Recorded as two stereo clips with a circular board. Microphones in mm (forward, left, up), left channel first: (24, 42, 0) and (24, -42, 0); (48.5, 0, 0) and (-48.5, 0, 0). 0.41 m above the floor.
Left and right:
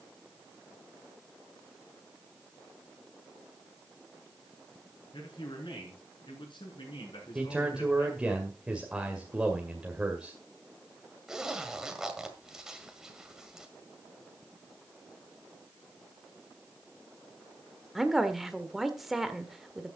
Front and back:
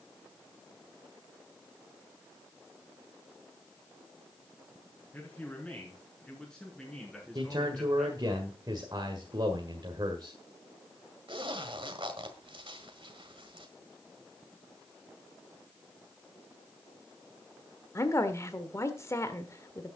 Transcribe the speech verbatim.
Yet if he remained, it would simply mean that his He turned to her again, his eyes glowing into hers. I'm going to have a white satin with a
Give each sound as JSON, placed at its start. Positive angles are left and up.
{"t": 5.1, "sound": "a man speaking", "azimuth_deg": 75, "distance_m": 6.5}
{"t": 7.3, "sound": "a man speaking", "azimuth_deg": -165, "distance_m": 1.8}
{"t": 11.3, "sound": "a zipper", "azimuth_deg": -175, "distance_m": 1.8}
{"t": 17.9, "sound": "a woman speaking", "azimuth_deg": -5, "distance_m": 1.5}